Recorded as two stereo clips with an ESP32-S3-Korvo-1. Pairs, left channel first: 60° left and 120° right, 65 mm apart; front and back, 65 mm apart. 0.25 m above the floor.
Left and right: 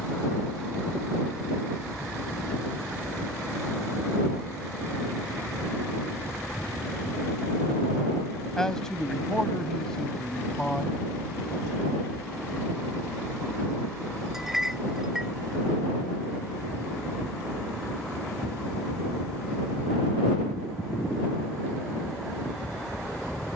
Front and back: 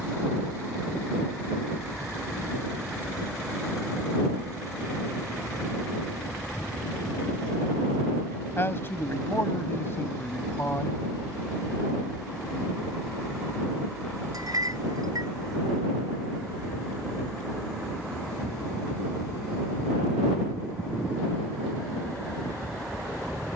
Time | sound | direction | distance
8.6 | a man speaking | 15° right | ?
14.3 | a clink | 160° left | ?